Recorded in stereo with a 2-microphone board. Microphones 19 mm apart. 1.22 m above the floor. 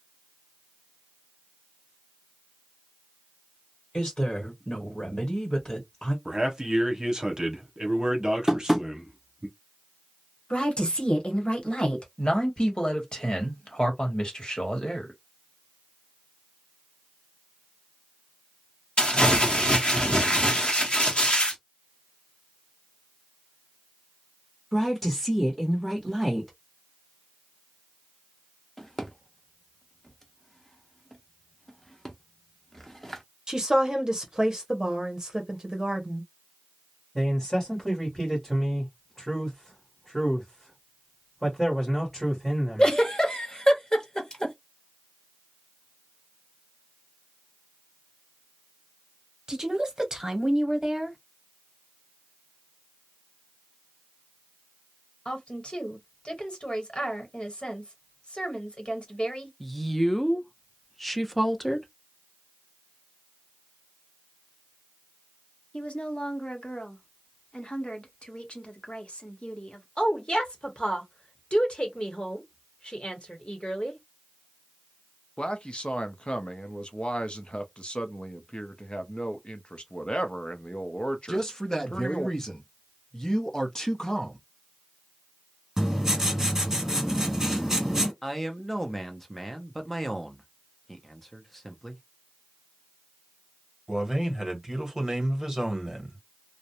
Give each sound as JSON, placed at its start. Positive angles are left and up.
{"t": 3.9, "sound": "a woman speaking", "side_deg": 50, "distance_m": 1.2}
{"t": 6.2, "sound": "a man speaking", "side_deg": -45, "distance_m": 0.8}
{"t": 8.5, "sound": "tapping", "side_deg": -20, "distance_m": 0.7}
{"t": 10.5, "sound": "a woman speaking", "side_deg": 65, "distance_m": 1.0}
{"t": 12.2, "sound": "a man speaking", "side_deg": 55, "distance_m": 1.1}
{"t": 19.0, "sound": "crumpling", "side_deg": 60, "distance_m": 0.8}
{"t": 24.7, "sound": "a woman speaking", "side_deg": 10, "distance_m": 0.9}
{"t": 28.8, "sound": "a drawer", "side_deg": 20, "distance_m": 0.6}
{"t": 33.5, "sound": "a woman speaking", "side_deg": -35, "distance_m": 0.8}
{"t": 37.1, "sound": "a man speaking", "side_deg": 20, "distance_m": 1.0}
{"t": 42.8, "sound": "a giggle", "side_deg": 40, "distance_m": 0.8}
{"t": 49.5, "sound": "a woman speaking", "side_deg": -35, "distance_m": 0.8}
{"t": 55.2, "sound": "a woman speaking", "side_deg": 60, "distance_m": 1.1}
{"t": 59.6, "sound": "a woman speaking", "side_deg": 10, "distance_m": 0.5}
{"t": 65.7, "sound": "a woman speaking", "side_deg": 70, "distance_m": 0.8}
{"t": 70.0, "sound": "a woman speaking", "side_deg": 65, "distance_m": 1.0}
{"t": 75.4, "sound": "a man speaking", "side_deg": 65, "distance_m": 0.5}
{"t": 81.3, "sound": "a man speaking", "side_deg": 35, "distance_m": 0.7}
{"t": 85.8, "sound": "writing", "side_deg": -25, "distance_m": 1.4}
{"t": 88.2, "sound": "a man speaking", "side_deg": 20, "distance_m": 0.6}
{"t": 93.9, "sound": "a man speaking", "side_deg": -25, "distance_m": 1.0}